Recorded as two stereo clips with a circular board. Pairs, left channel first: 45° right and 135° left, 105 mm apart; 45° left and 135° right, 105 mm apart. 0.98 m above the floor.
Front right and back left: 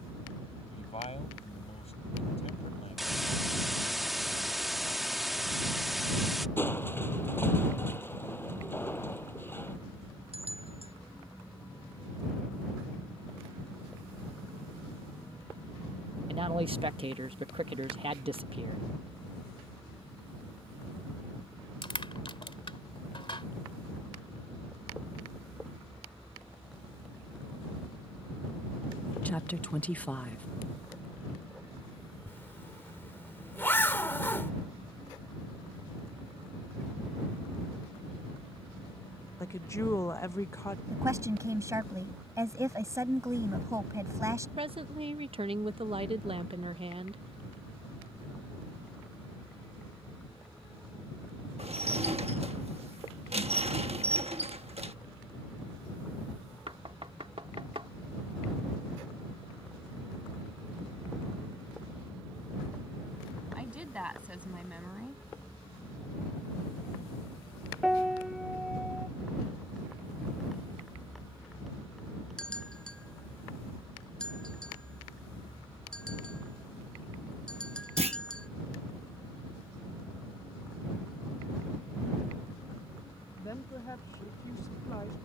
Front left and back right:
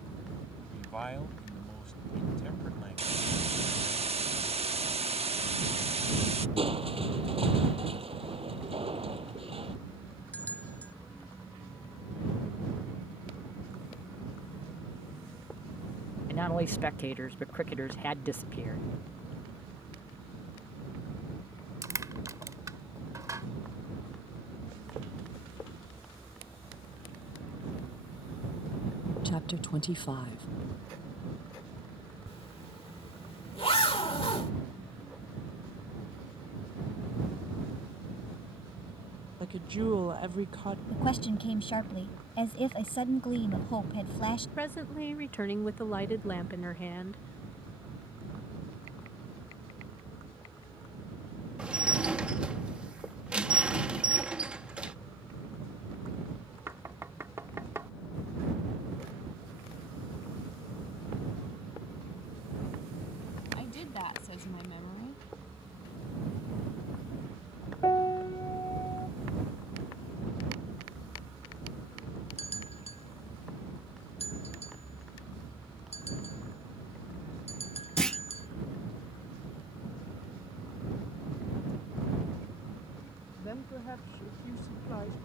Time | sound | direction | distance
0.6 | a man speaking | 40° right | ?
3.0 | a hiss | 135° right | ?
6.6 | crushing | 115° right | ?
10.3 | a bell | 120° left | ?
16.3 | a man speaking | 115° left | ?
21.8 | crushing | 80° right | ?
29.2 | a woman speaking | 30° left | ?
32.3 | a zipper | 25° left | ?
39.4 | a woman speaking | 105° right | ?
40.9 | a woman speaking | 75° left | ?
44.6 | a woman speaking | 115° left | ?
51.6 | dishes clattering | 145° left | ?
56.7 | knocking | 160° left | ?
63.5 | a woman speaking | 60° left | ?
67.8 | a piano | 50° left | ?
72.4 | a bell | 35° left | ?
78.0 | a clunk | 130° left | ?
83.4 | a woman speaking | 5° right | ?